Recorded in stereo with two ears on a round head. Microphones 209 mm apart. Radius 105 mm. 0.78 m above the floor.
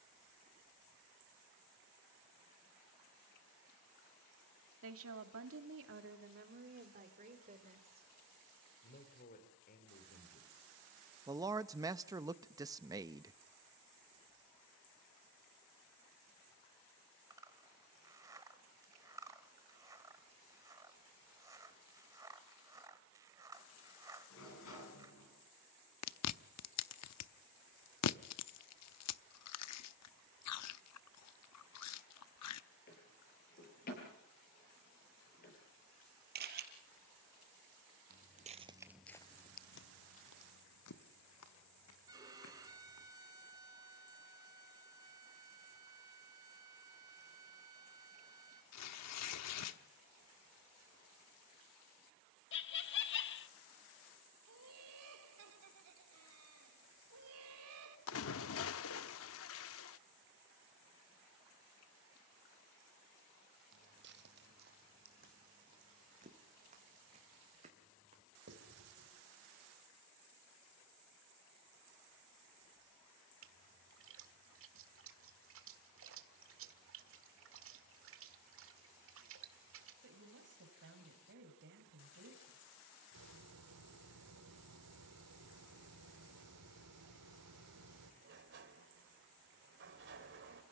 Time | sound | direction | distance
4.8 | a woman speaking | 65° right (ahead or behind) | 2 m
8.8 | a man speaking | 40° left (ahead or behind) | 3 m
11.3 | a man speaking | 15° right (ahead or behind) | 0.6 m
17.3 | a zipper | 15° right (ahead or behind) | 1.4 m
24.3 | a sliding door | 65° left (ahead or behind) | 8 m
26.0 | chewing | 75° left (ahead or behind) | 0.7 m
32.9 | a drawer | 40° left (ahead or behind) | 9 m
36.4 | a camera shutter | 45° right (ahead or behind) | 3.5 m
38.1 | footsteps | 40° right (ahead or behind) | 1.6 m
42.1 | a violin | 15° right (ahead or behind) | 2.5 m
48.7 | tearing paper | 80° left | 1.1 m
52.5 | laughter | 50° left (ahead or behind) | 1.4 m
54.5 | laughter | 70° right (ahead or behind) | 3 m
58.1 | a splash | 60° left (ahead or behind) | 0.8 m
63.7 | footsteps | 55° right (ahead or behind) | 2.0 m
68.5 | writing | 55° right (ahead or behind) | 4.5 m
73.4 | a splash | 60° right (ahead or behind) | 1.9 m
80.0 | a woman speaking | 55° right (ahead or behind) | 4 m
83.1 | a hiss | 80° right | 6 m
88.2 | a sliding door | 50° right (ahead or behind) | 2.5 m